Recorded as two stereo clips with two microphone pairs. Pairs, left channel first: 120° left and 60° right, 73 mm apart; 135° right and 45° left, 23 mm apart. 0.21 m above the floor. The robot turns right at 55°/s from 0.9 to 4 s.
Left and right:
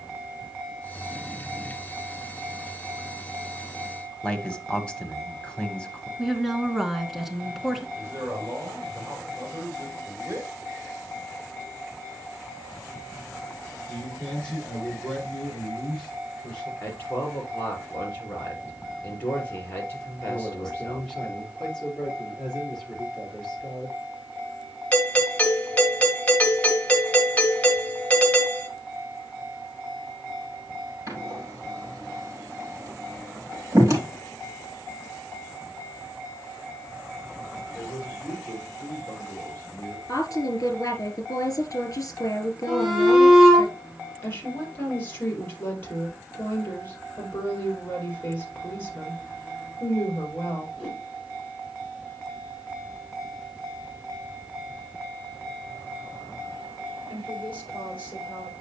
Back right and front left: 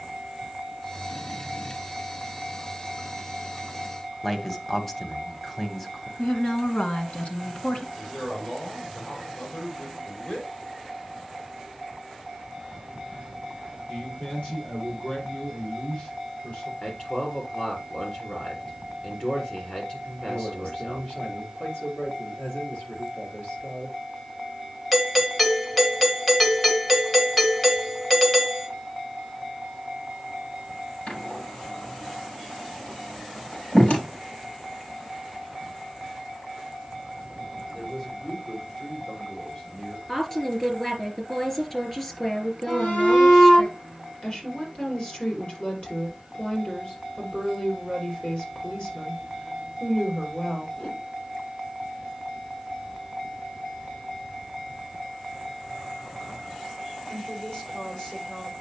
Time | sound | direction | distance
4.2 | a man speaking | 170° left | 1.2 m
6.2 | a woman speaking | 150° right | 2.0 m
8.0 | a man speaking | 110° right | 4 m
13.9 | a man speaking | 165° right | 6 m
16.8 | a man speaking | straight behind | 4 m
20.3 | a man speaking | 160° right | 5.5 m
24.9 | a doorbell | 145° left | 1.6 m
31.1 | a door slam | 110° right | 5 m
37.7 | a man speaking | straight behind | 3.5 m
40.1 | a woman speaking | 155° left | 3.5 m
42.7 | a shout | 150° right | 6 m
44.2 | a woman speaking | straight behind | 4.5 m
50.8 | a whoosh | 160° right | 7 m
57.1 | a woman speaking | 175° right | 6.5 m